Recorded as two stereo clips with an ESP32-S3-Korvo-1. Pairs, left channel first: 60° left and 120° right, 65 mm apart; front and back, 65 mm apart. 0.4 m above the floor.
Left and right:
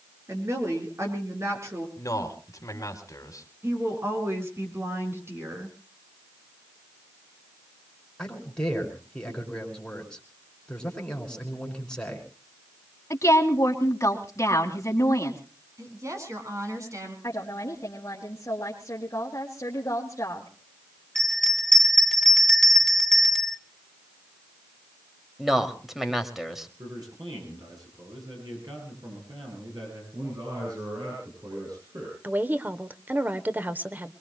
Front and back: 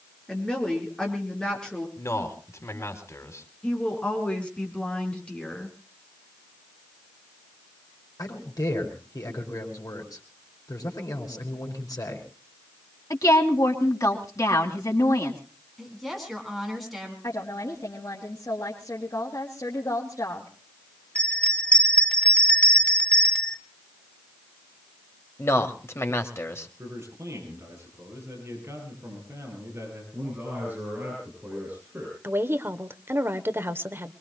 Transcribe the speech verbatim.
And Millie, I mean the natural... No, it's my master's. You will always be blind, dear. I don't dare, he echoed Graham's words. There's nothing else anyone can say. Again, Wharton gulped down his annoyance. Yes, Your Honor, stammered. I don't know anything in London so like Sir Dugald as Sir Dugald's dog. No, it's my master's. Rivers claimed, I suppose, that he had gotten it from a family that had... One's eyes are apt to play a trick. Away he hobbled and arrived at the house of the head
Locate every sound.
0.3 s a woman speaking: 75° right, 4.5 m
2.0 s a man speaking: 40° left, 2.5 m
3.6 s a woman speaking: 70° right, 4 m
8.2 s a man speaking: 15° right, 5 m
13.1 s a woman speaking: 20° left, 3 m
15.8 s a woman speaking: 90° right, 4 m
17.2 s a woman speaking: 25° left, 2.5 m
21.1 s a bell: 10° right, 0.9 m
25.4 s a man speaking: 35° right, 2 m
26.8 s a man speaking: 130° right, 9.5 m
30.1 s a man speaking: 115° right, 8 m
32.2 s a woman speaking: 160° right, 0.9 m